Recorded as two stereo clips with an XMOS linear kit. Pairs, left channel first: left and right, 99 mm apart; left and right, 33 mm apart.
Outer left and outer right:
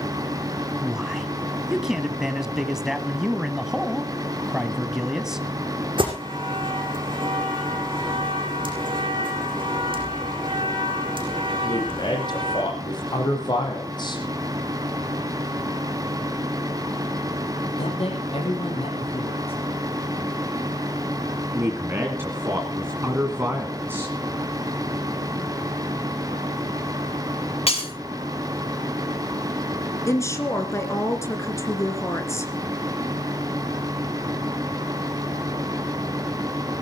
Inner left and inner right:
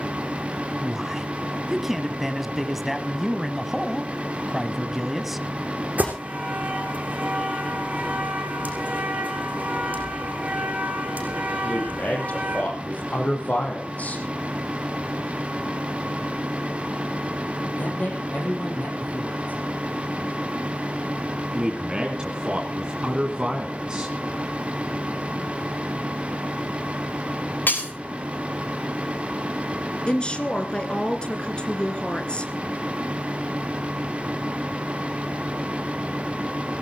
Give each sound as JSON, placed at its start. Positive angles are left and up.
{"t": 0.8, "sound": "a man speaking", "side_deg": -5, "distance_m": 1.3}
{"t": 6.0, "sound": "an alarm", "side_deg": -55, "distance_m": 6.5}
{"t": 11.6, "sound": "a man speaking", "side_deg": 45, "distance_m": 8.0}
{"t": 17.8, "sound": "a man speaking", "side_deg": 70, "distance_m": 7.5}
{"t": 21.5, "sound": "a man speaking", "side_deg": -25, "distance_m": 2.0}
{"t": 27.7, "sound": "breaking glass", "side_deg": 75, "distance_m": 6.5}
{"t": 30.1, "sound": "a woman speaking", "side_deg": 30, "distance_m": 2.5}